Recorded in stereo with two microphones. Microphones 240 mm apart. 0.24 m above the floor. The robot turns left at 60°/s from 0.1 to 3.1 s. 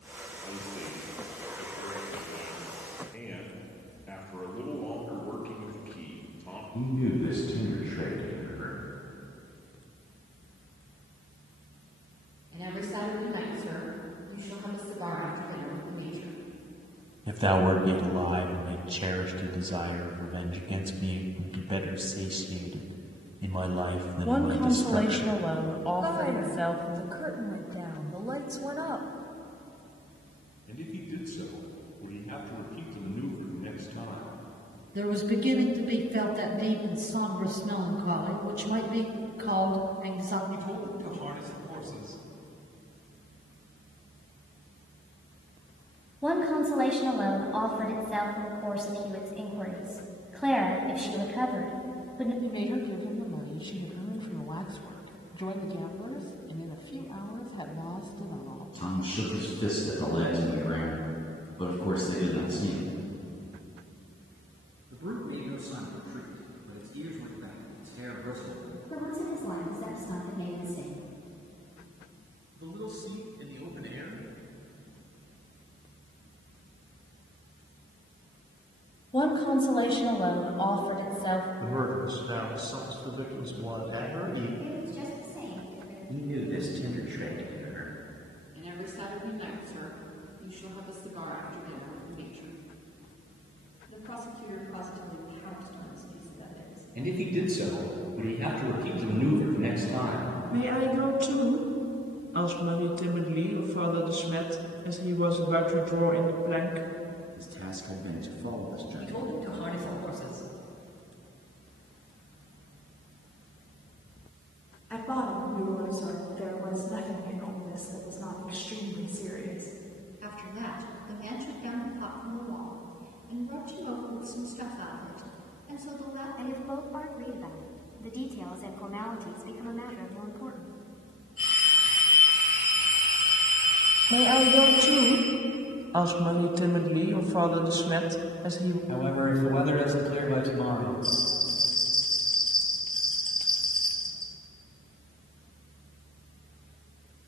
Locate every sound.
0.4 s a man speaking: 165° left, 4 m; by 6.6 s 5° left, 4 m
6.7 s a man speaking: 55° left (ahead or behind), 2.5 m
12.5 s a woman speaking: 20° right (ahead or behind), 5 m
17.3 s a man speaking: 25° right (ahead or behind), 1.2 m
24.2 s a woman speaking: centre (ahead or behind), 0.9 m
26.0 s a woman speaking: 15° right (ahead or behind), 0.9 m
30.7 s a man speaking: 35° left (ahead or behind), 2.5 m
35.0 s a man speaking: 40° right (ahead or behind), 1.5 m
40.5 s a man speaking: 35° right (ahead or behind), 2 m
46.2 s a woman speaking: 5° right (ahead or behind), 1.3 m
52.4 s a woman speaking: 20° left (ahead or behind), 1.4 m
58.8 s a man speaking: 25° left (ahead or behind), 2 m
64.9 s a man speaking: 60° right (ahead or behind), 2 m
68.9 s a woman speaking: 25° left (ahead or behind), 3.5 m
72.6 s a man speaking: 50° right (ahead or behind), 2.5 m
79.1 s a woman speaking: 20° left (ahead or behind), 1.4 m
81.6 s a man speaking: 20° right (ahead or behind), 2.5 m
84.6 s a woman speaking: 10° right (ahead or behind), 5 m
86.1 s a man speaking: 50° right (ahead or behind), 4 m
88.5 s a woman speaking: 25° right (ahead or behind), 3 m
93.9 s a woman speaking: 30° left (ahead or behind), 3.5 m
97.0 s a man speaking: 35° right (ahead or behind), 3.5 m
100.5 s a woman speaking: 55° right (ahead or behind), 1.6 m
107.4 s a man speaking: 60° right (ahead or behind), 1.9 m
109.0 s a man speaking: 55° left (ahead or behind), 4 m
114.9 s a woman speaking: 5° left (ahead or behind), 3.5 m
120.2 s a woman speaking: 35° right (ahead or behind), 2.5 m
126.4 s a woman speaking: 10° left (ahead or behind), 1.5 m
131.4 s a phone ringing: 70° left (ahead or behind), 5 m
134.1 s a woman speaking: 15° right (ahead or behind), 1.1 m
138.9 s a man speaking: 30° left (ahead or behind), 1.6 m
141.0 s a bell: 5° left (ahead or behind), 1.7 m